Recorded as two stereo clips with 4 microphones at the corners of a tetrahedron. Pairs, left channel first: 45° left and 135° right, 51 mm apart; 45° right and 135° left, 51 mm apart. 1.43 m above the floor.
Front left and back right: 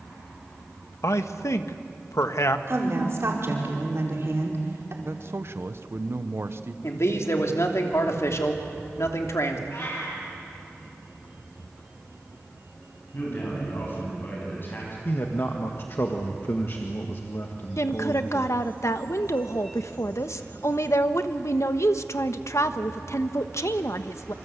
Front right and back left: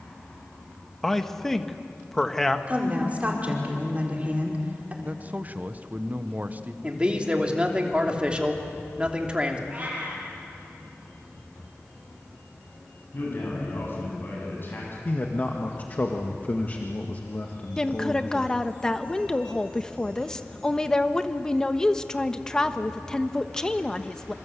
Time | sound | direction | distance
1.0 | a man speaking | 35° left | 1.4 m
2.7 | a woman speaking | 165° right | 5 m
5.0 | a man speaking | 170° right | 1.0 m
6.8 | a man speaking | 65° left | 3 m
9.7 | a cat meowing | 75° left | 10 m
13.1 | a man speaking | 5° right | 10 m
15.1 | a man speaking | 5° left | 1.7 m
17.8 | a woman speaking | 30° left | 1.2 m